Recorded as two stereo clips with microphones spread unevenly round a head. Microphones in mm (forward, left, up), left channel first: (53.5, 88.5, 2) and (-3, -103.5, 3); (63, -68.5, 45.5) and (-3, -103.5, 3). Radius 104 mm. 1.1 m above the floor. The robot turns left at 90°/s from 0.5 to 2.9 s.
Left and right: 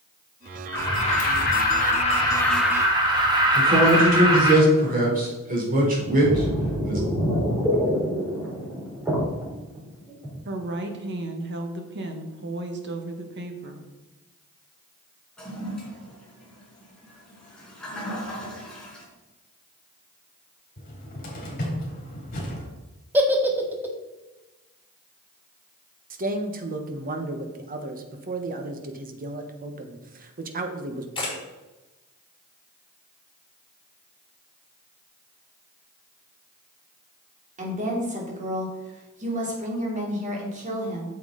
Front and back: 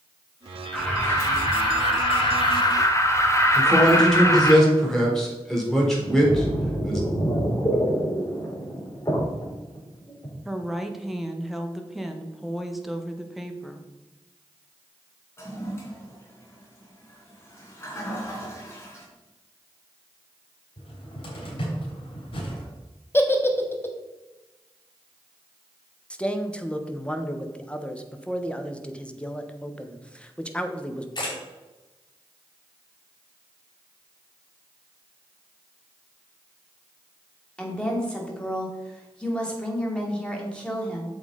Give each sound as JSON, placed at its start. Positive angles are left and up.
{"t": 0.7, "sound": "an alarm", "azimuth_deg": 150, "distance_m": 1.7}
{"t": 3.5, "sound": "a man speaking", "azimuth_deg": -60, "distance_m": 3.5}
{"t": 6.0, "sound": "a splash", "azimuth_deg": -25, "distance_m": 4.5}
{"t": 10.4, "sound": "a woman speaking", "azimuth_deg": -80, "distance_m": 1.4}
{"t": 15.4, "sound": "a toilet flushing", "azimuth_deg": -10, "distance_m": 3.0}
{"t": 20.8, "sound": "a cupboard door", "azimuth_deg": 25, "distance_m": 3.5}
{"t": 23.1, "sound": "a giggle", "azimuth_deg": -25, "distance_m": 1.3}
{"t": 26.1, "sound": "a man speaking", "azimuth_deg": -65, "distance_m": 1.2}
{"t": 31.1, "sound": "a camera shutter", "azimuth_deg": 10, "distance_m": 4.5}
{"t": 37.6, "sound": "a woman speaking", "azimuth_deg": -50, "distance_m": 3.0}